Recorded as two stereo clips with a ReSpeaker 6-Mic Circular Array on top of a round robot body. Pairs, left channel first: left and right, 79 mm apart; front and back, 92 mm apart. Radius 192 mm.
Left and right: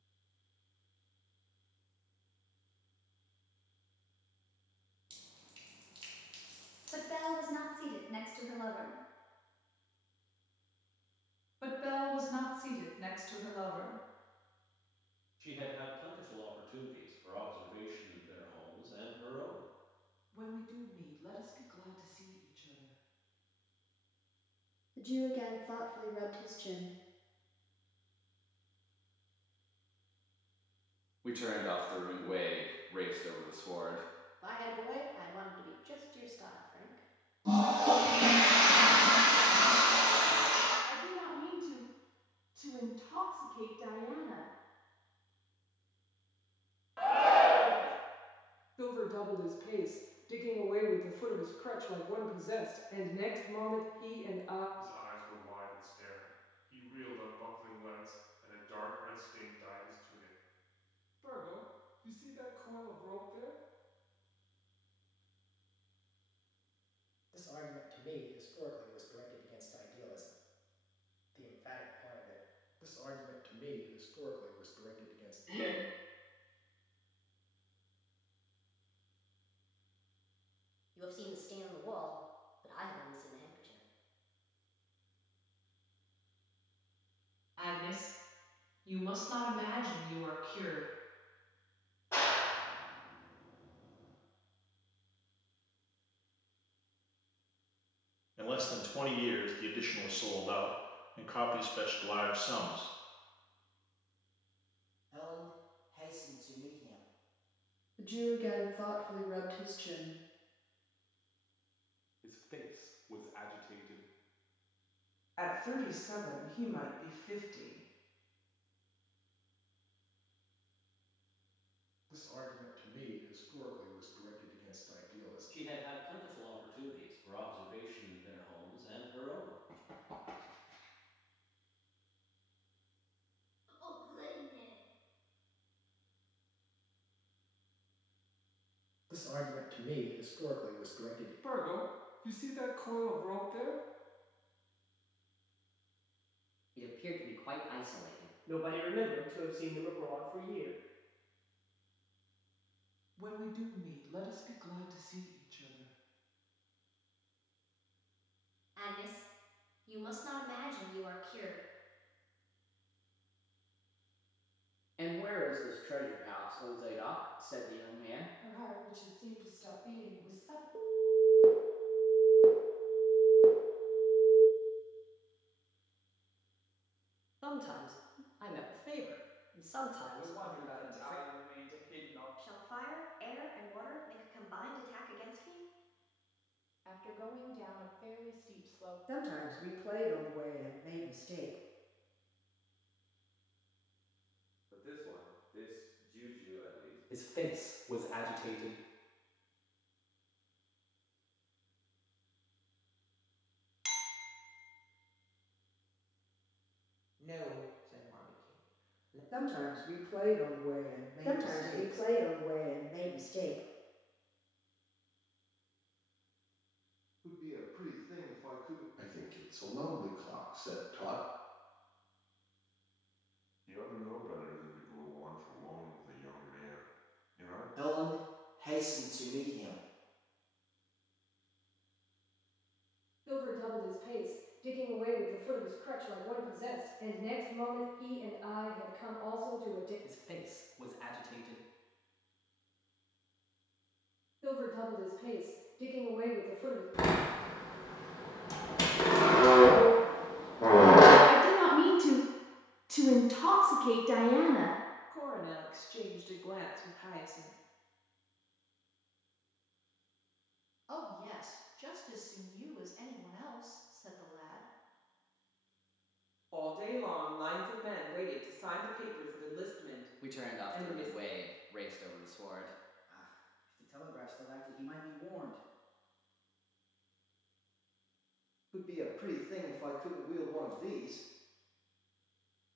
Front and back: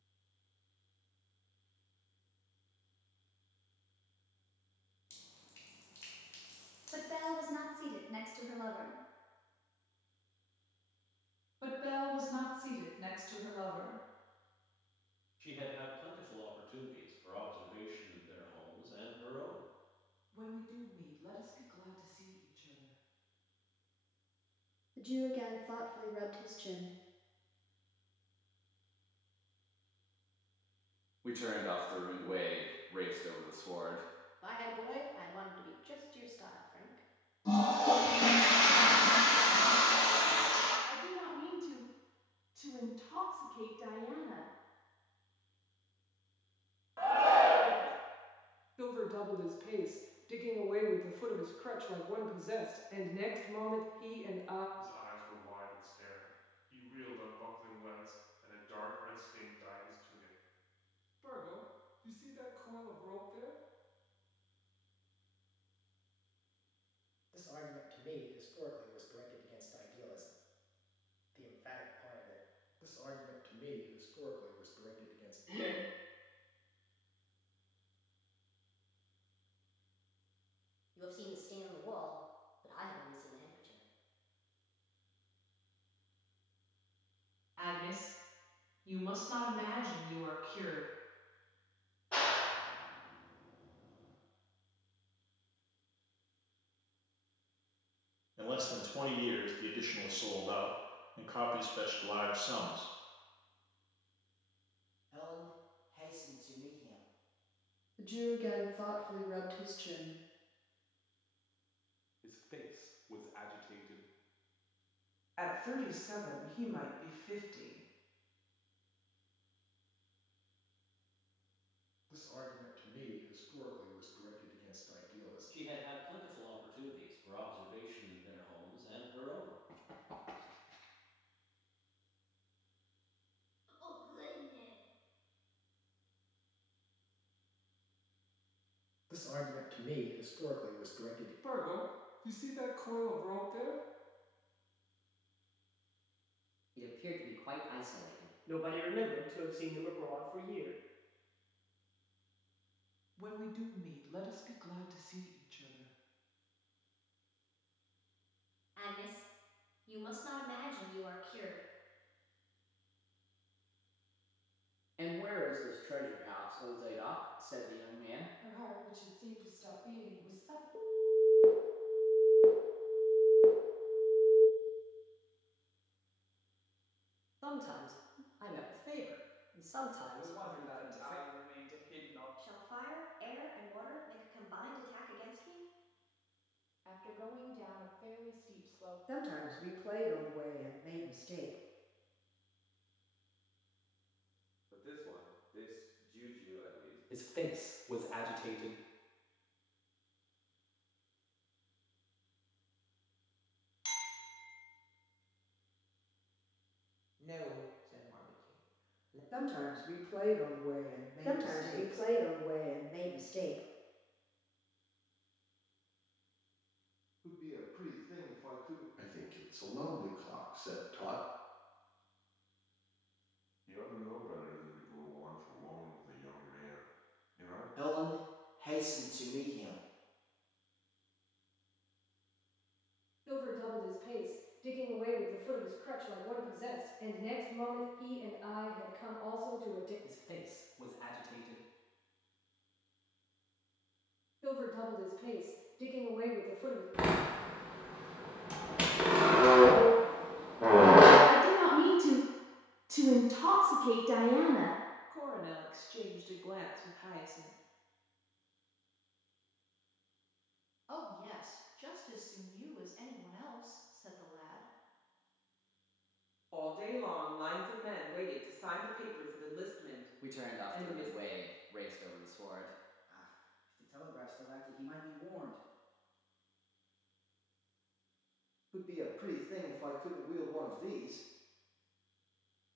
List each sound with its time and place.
5.1 s dripping: 65° right, 0.7 m
6.9 s a woman speaking: 140° left, 1.2 m
11.6 s a woman speaking: 175° left, 1.6 m
15.4 s a man speaking: 70° right, 1.7 m
20.3 s a woman speaking: 175° right, 1.5 m
25.0 s a woman speaking: 105° left, 0.8 m
31.2 s a man speaking: 145° right, 1.1 m
34.4 s a woman speaking: 80° right, 1.2 m
37.5 s a toilet flushing: 50° right, 0.8 m
40.9 s a woman speaking: 95° right, 1.7 m
47.0 s a shout: 165° right, 0.9 m
48.8 s a woman speaking: 100° left, 0.9 m
54.8 s a man speaking: 115° right, 1.8 m
61.2 s a man speaking: 95° right, 1.9 m
67.3 s a man speaking: 70° left, 1.1 m
72.8 s a man speaking: 30° left, 1.0 m
75.5 s laughter: 155° left, 1.5 m
81.0 s a woman speaking: 10° left, 0.9 m
87.6 s a woman speaking: 115° right, 1.8 m
92.1 s a clap: 65° left, 1.1 m
98.4 s a man speaking: 165° left, 0.9 m
105.1 s a man speaking: 70° right, 1.9 m
108.0 s a woman speaking: 50° left, 1.1 m
112.2 s a man speaking: 50° left, 0.8 m
115.4 s a woman speaking: 75° left, 1.3 m
122.1 s a man speaking: 65° right, 2.0 m
125.5 s a man speaking: 160° left, 1.5 m
129.7 s running footsteps: 110° right, 1.8 m; by 130.9 s 85° right, 1.9 m
133.7 s a woman speaking: 75° right, 1.4 m
139.1 s a man speaking: 80° right, 1.8 m
141.4 s a man speaking: 25° left, 1.0 m
146.8 s a man speaking: 145° left, 0.9 m
148.5 s a man speaking: 90° right, 1.9 m
153.2 s a woman speaking: 100° right, 1.0 m
158.8 s a woman speaking: 65° right, 1.0 m
165.0 s a man speaking: 135° left, 0.8 m
168.4 s a woman speaking: 155° left, 1.7 m
170.8 s an alarm: 70° right, 0.6 m
177.4 s a man speaking: 160° right, 0.8 m
180.2 s a woman speaking: 95° left, 1.4 m
182.4 s a woman speaking: 165° left, 1.0 m
186.8 s a woman speaking: 165° right, 1.4 m
189.1 s a woman speaking: 115° right, 1.1 m
194.7 s a man speaking: 125° right, 1.4 m
197.1 s a man speaking: 75° left, 1.2 m
203.8 s a clink: 5° right, 0.8 m
207.2 s a woman speaking: 140° right, 1.2 m
209.3 s a woman speaking: 100° right, 1.6 m
211.2 s a woman speaking: 75° left, 1.0 m
217.2 s a man speaking: 70° right, 1.0 m
219.0 s a man speaking: 110° right, 1.3 m
223.7 s a man speaking: 10° right, 1.3 m
227.8 s a man speaking: 65° right, 1.0 m
233.3 s a woman speaking: 90° right, 2.0 m
240.0 s a man speaking: 5° right, 1.1 m
244.4 s a woman speaking: 75° right, 1.8 m
246.9 s a door slam: 105° left, 0.9 m
251.3 s a woman speaking: 175° left, 0.8 m
255.1 s a woman speaking: 130° left, 1.0 m
260.9 s a woman speaking: 115° right, 1.2 m
266.5 s a woman speaking: 110° right, 1.3 m
270.2 s a man speaking: 175° right, 0.8 m
273.1 s a man speaking: 175° right, 1.6 m
278.7 s a man speaking: 165° left, 1.3 m